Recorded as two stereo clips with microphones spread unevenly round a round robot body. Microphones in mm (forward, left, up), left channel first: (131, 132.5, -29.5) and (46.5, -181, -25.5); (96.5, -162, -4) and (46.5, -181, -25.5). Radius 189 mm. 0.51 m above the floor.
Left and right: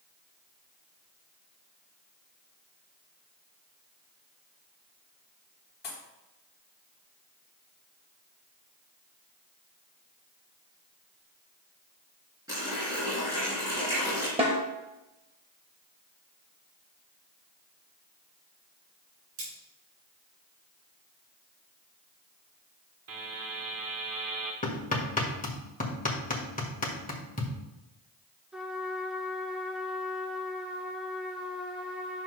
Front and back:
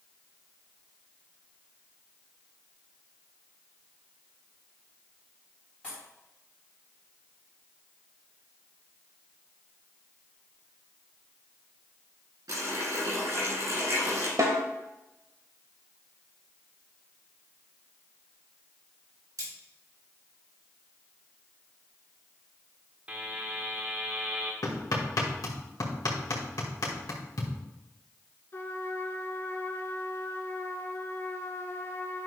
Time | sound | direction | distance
5.8 | a pop | 115° left | 1.6 m
12.5 | a running tap | 175° left | 4 m
14.4 | a snare drum | straight behind | 0.6 m
19.4 | cutlery clinking | 155° right | 3.5 m
23.1 | a buzzer | 135° right | 1.2 m
24.6 | hammering | 10° left | 2 m
28.5 | a trumpet | 20° right | 1.7 m